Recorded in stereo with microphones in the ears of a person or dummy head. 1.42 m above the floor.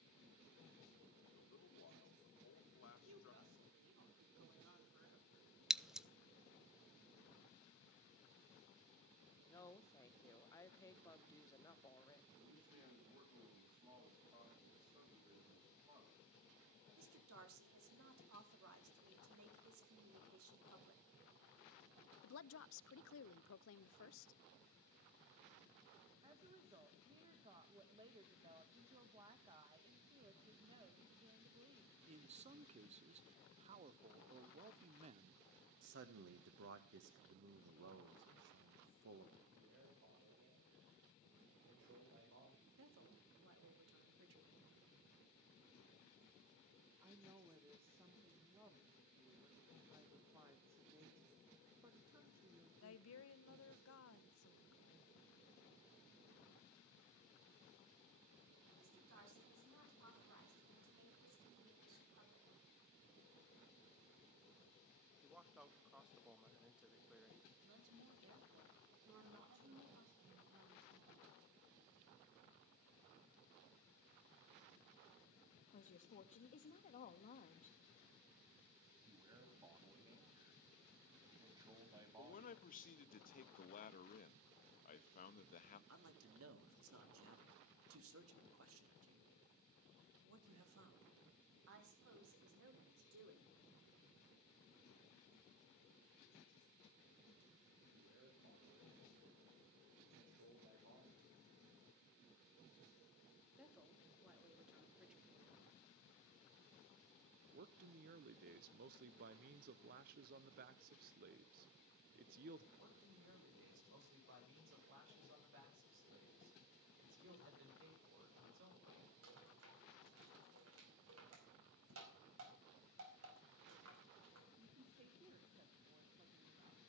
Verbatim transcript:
No, thank you. I've hate barbecues enough already. understand working with the smallest pots and surfaces is fun. Mister Darcy has not authorized me to make this communication public. Blood drops pretty clearly proclaim first. As a result, Peter got what later developed into a black eye and feared his nose began to bleed. In some cases, powerful or wealthy men. Suddenly, Dobrotkis of the Moon rose and seemed full of it. Verify again. Control my body. Ethel let me return Richard. I know it is something lovely, dear, I replied sedately, but it hurts me indeed. Iberian Mother of God, someone called me. Mister Darcy has not authorized me to make this communication public. He walked out across the boma and into the clearing. Lentimore Airport. You're not from Nottingham, Lentimore. Hozier's fortune is not at all large. Beware of bodily anger. Control my body. But when I proceeded to take the ladder in, I found that the hap- I'd like to know if it's not jabbing. Too searching a question at you. What you have found? I suppose it was nobody's doing. Beware of bodily anger. Control my body. Ethel lightly returned Richard Hager. Worked in the early days mostly by means of lashes on the backs of slaves. Its yield worked in the early days mostly by means of lashes on the backs of slaves. Its yield had been paid for in its own way. You can stay here, said the voice, looking around.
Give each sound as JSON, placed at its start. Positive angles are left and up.
{"t": 1.3, "sound": "a man speaking", "side_deg": 75, "distance_m": 1.5}
{"t": 2.9, "sound": "a woman speaking", "side_deg": -80, "distance_m": 3.5}
{"t": 5.7, "sound": "scissors", "side_deg": 0, "distance_m": 0.5}
{"t": 9.5, "sound": "a woman speaking", "side_deg": 15, "distance_m": 1.0}
{"t": 12.3, "sound": "a man speaking", "side_deg": -25, "distance_m": 9.5}
{"t": 17.0, "sound": "a woman speaking", "side_deg": -80, "distance_m": 3.0}
{"t": 22.2, "sound": "a woman speaking", "side_deg": 65, "distance_m": 0.6}
{"t": 26.2, "sound": "a woman speaking", "side_deg": -25, "distance_m": 1.4}
{"t": 32.1, "sound": "a man speaking", "side_deg": -35, "distance_m": 0.7}
{"t": 35.8, "sound": "a man speaking", "side_deg": -65, "distance_m": 1.1}
{"t": 39.5, "sound": "a man speaking", "side_deg": -90, "distance_m": 6.0}
{"t": 42.8, "sound": "a woman speaking", "side_deg": -75, "distance_m": 3.0}
{"t": 47.0, "sound": "a woman speaking", "side_deg": -15, "distance_m": 1.8}
{"t": 52.8, "sound": "a woman speaking", "side_deg": 80, "distance_m": 1.0}
{"t": 58.8, "sound": "a woman speaking", "side_deg": -75, "distance_m": 8.0}
{"t": 65.2, "sound": "a man speaking", "side_deg": -5, "distance_m": 1.1}
{"t": 67.6, "sound": "a woman speaking", "side_deg": -70, "distance_m": 3.0}
{"t": 69.0, "sound": "a woman speaking", "side_deg": -65, "distance_m": 7.5}
{"t": 75.7, "sound": "a woman speaking", "side_deg": 40, "distance_m": 1.0}
{"t": 79.0, "sound": "a man speaking", "side_deg": -25, "distance_m": 3.0}
{"t": 82.2, "sound": "a man speaking", "side_deg": 40, "distance_m": 1.0}
{"t": 85.9, "sound": "a man speaking", "side_deg": -80, "distance_m": 2.5}
{"t": 91.7, "sound": "a woman speaking", "side_deg": -70, "distance_m": 3.5}
{"t": 97.9, "sound": "a man speaking", "side_deg": -85, "distance_m": 5.0}
{"t": 103.6, "sound": "a woman speaking", "side_deg": -5, "distance_m": 2.5}
{"t": 107.5, "sound": "a man speaking", "side_deg": -50, "distance_m": 0.6}
{"t": 112.8, "sound": "a man speaking", "side_deg": -70, "distance_m": 8.0}
{"t": 119.2, "sound": "a rattle", "side_deg": -75, "distance_m": 5.0}
{"t": 124.6, "sound": "a woman speaking", "side_deg": -40, "distance_m": 1.5}